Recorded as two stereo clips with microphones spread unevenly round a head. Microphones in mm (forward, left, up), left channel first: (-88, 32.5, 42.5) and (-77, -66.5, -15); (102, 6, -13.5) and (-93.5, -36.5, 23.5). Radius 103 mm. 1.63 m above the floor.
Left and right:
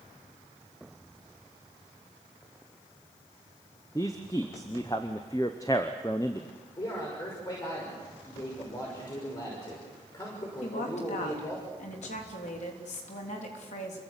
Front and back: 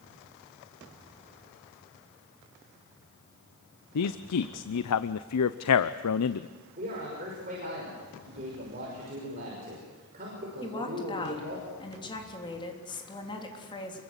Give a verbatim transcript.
These geeks need having the fear of terror thrown into them. We are on Earthquake Island, gauge of longitude and latitude. Come quickly. He walked about and ejaculated a splenetic phrase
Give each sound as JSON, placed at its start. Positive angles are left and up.
{"t": 4.0, "sound": "a man speaking", "azimuth_deg": 25, "distance_m": 0.7}
{"t": 6.8, "sound": "a man speaking", "azimuth_deg": 140, "distance_m": 6.0}
{"t": 10.6, "sound": "a woman speaking", "azimuth_deg": 85, "distance_m": 3.5}